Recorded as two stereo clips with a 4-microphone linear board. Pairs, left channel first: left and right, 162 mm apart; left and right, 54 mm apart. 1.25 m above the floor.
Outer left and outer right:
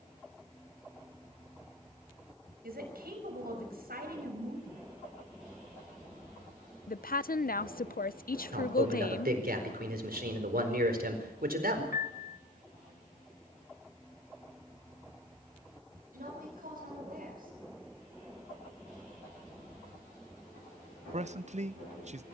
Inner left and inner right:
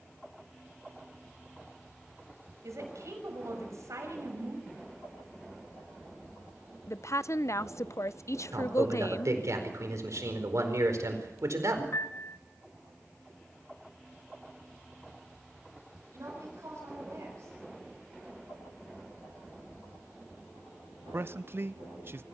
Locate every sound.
2.6 s a woman speaking: 85° right, 6 m
6.9 s a woman speaking: 70° left (ahead or behind), 0.5 m
8.5 s a man speaking: 80° right, 4.5 m
11.9 s a piano: 75° left (ahead or behind), 1.3 m
16.1 s a woman speaking: 70° right (ahead or behind), 6.5 m
21.1 s a man speaking: 50° right (ahead or behind), 0.8 m